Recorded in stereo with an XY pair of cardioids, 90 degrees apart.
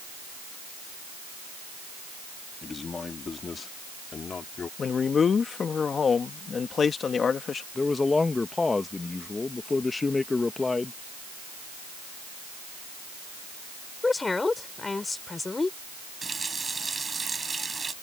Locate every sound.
2.6 s a man speaking: 40° left; by 4.7 s 50° left
4.8 s a man speaking: 50° left
7.8 s a man speaking: 30° left
14.0 s a woman speaking: 25° left
16.2 s a running tap: 30° right